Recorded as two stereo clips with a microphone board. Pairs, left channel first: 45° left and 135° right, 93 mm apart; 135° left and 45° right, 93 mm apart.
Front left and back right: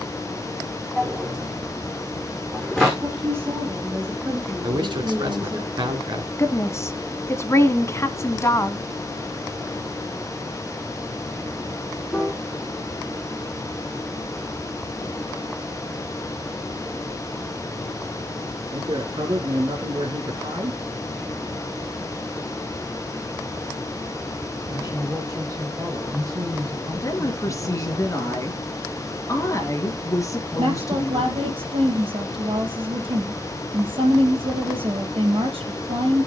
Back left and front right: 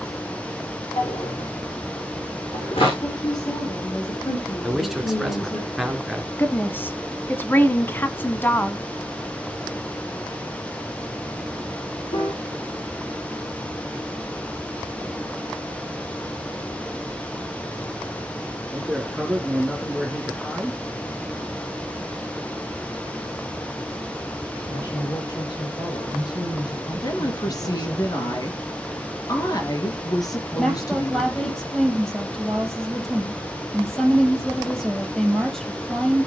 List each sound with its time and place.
1.0 s a drawer: 135° left, 7 m
3.0 s a woman speaking: 165° left, 2.5 m
4.6 s a man speaking: 130° right, 2.5 m
6.4 s a woman speaking: 80° left, 1.2 m
12.1 s a piano: 125° left, 6.5 m
18.7 s a man speaking: 130° right, 2.5 m
24.7 s a man speaking: 170° left, 6 m
26.9 s a woman speaking: 95° left, 3 m
30.6 s a woman speaking: 140° right, 4 m